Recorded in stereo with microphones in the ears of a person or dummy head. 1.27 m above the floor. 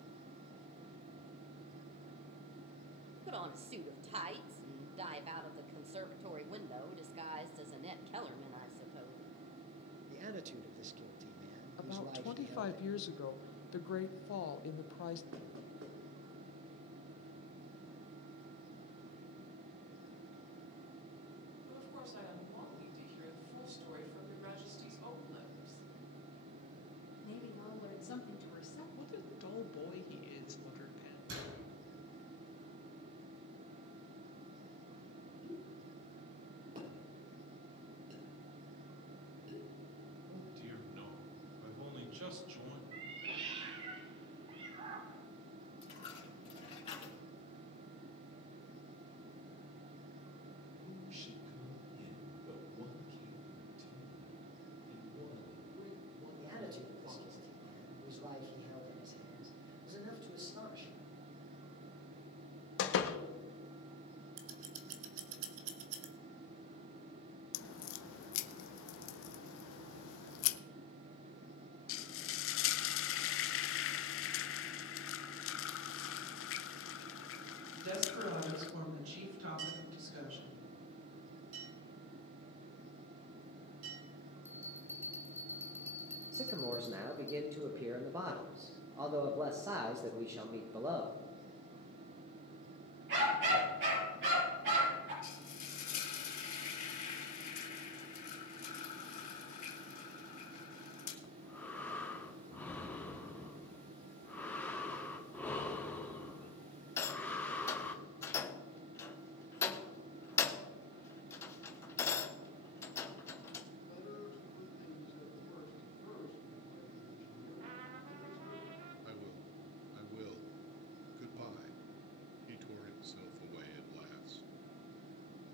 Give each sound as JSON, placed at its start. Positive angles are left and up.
{"t": 3.3, "sound": "a woman speaking", "side_deg": -35, "distance_m": 0.7}
{"t": 10.1, "sound": "a man speaking", "side_deg": -45, "distance_m": 0.6}
{"t": 11.8, "sound": "a woman speaking", "side_deg": 70, "distance_m": 0.6}
{"t": 15.3, "sound": "knocking", "side_deg": -70, "distance_m": 2.0}
{"t": 21.7, "sound": "a woman speaking", "side_deg": -85, "distance_m": 3.5}
{"t": 27.2, "sound": "a woman speaking", "side_deg": 75, "distance_m": 2.5}
{"t": 29.0, "sound": "a woman speaking", "side_deg": 70, "distance_m": 1.8}
{"t": 31.3, "sound": "a door slam", "side_deg": -70, "distance_m": 7.0}
{"t": 35.4, "sound": "a pop", "side_deg": -50, "distance_m": 4.5}
{"t": 40.3, "sound": "a man speaking", "side_deg": -75, "distance_m": 2.5}
{"t": 42.9, "sound": "a cat meowing", "side_deg": -30, "distance_m": 1.0}
{"t": 45.8, "sound": "a dropped coin", "side_deg": 30, "distance_m": 3.0}
{"t": 50.8, "sound": "a man speaking", "side_deg": -40, "distance_m": 4.5}
{"t": 56.4, "sound": "a man speaking", "side_deg": -25, "distance_m": 3.5}
{"t": 62.8, "sound": "a door slam", "side_deg": 65, "distance_m": 1.2}
{"t": 64.4, "sound": "scissors", "side_deg": -80, "distance_m": 1.5}
{"t": 67.5, "sound": "a crack", "side_deg": 75, "distance_m": 0.8}
{"t": 71.9, "sound": "frying", "side_deg": 55, "distance_m": 0.6}
{"t": 77.8, "sound": "a woman speaking", "side_deg": -85, "distance_m": 7.0}
{"t": 79.6, "sound": "a clink", "side_deg": -75, "distance_m": 7.0}
{"t": 84.5, "sound": "a bell", "side_deg": -10, "distance_m": 1.0}
{"t": 86.3, "sound": "a man speaking", "side_deg": -20, "distance_m": 1.2}
{"t": 93.1, "sound": "a dog barking", "side_deg": -70, "distance_m": 7.0}
{"t": 95.2, "sound": "frying", "side_deg": 40, "distance_m": 3.5}
{"t": 101.2, "sound": "breathing", "side_deg": 5, "distance_m": 1.3}
{"t": 107.0, "sound": "a rattle", "side_deg": 5, "distance_m": 1.0}
{"t": 113.8, "sound": "a man speaking", "side_deg": 55, "distance_m": 4.0}
{"t": 117.6, "sound": "a trumpet", "side_deg": -30, "distance_m": 0.7}
{"t": 119.0, "sound": "a man speaking", "side_deg": -55, "distance_m": 0.6}